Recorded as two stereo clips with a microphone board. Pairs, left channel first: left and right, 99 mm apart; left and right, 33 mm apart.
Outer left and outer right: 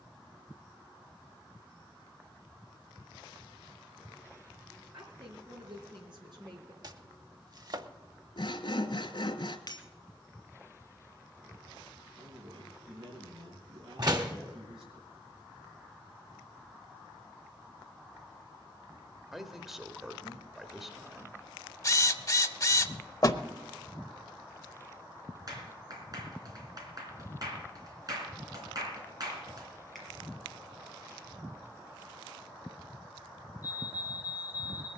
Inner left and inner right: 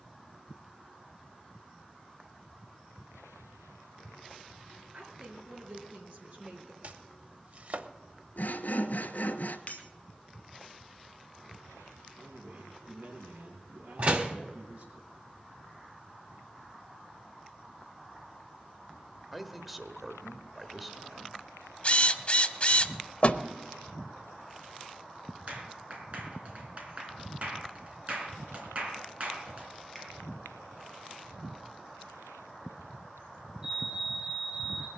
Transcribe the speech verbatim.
I think one of the things which made the I think so, Barton, by this time.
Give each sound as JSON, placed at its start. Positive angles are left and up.
{"t": 4.9, "sound": "a woman speaking", "side_deg": -65, "distance_m": 5.0}
{"t": 6.8, "sound": "chopping", "side_deg": -50, "distance_m": 0.7}
{"t": 8.4, "sound": "sawing", "side_deg": 65, "distance_m": 0.9}
{"t": 9.7, "sound": "breaking glass", "side_deg": 45, "distance_m": 2.0}
{"t": 12.2, "sound": "a man speaking", "side_deg": -70, "distance_m": 2.5}
{"t": 14.0, "sound": "a door slam", "side_deg": -45, "distance_m": 1.6}
{"t": 19.3, "sound": "a man speaking", "side_deg": -5, "distance_m": 1.0}
{"t": 21.8, "sound": "a drill", "side_deg": 40, "distance_m": 0.7}
{"t": 23.2, "sound": "a door slam", "side_deg": 40, "distance_m": 0.7}
{"t": 25.5, "sound": "a clap", "side_deg": -45, "distance_m": 3.5}
{"t": 29.9, "sound": "a finger snap", "side_deg": 0, "distance_m": 5.0}
{"t": 33.6, "sound": "a fire alarm", "side_deg": -20, "distance_m": 8.0}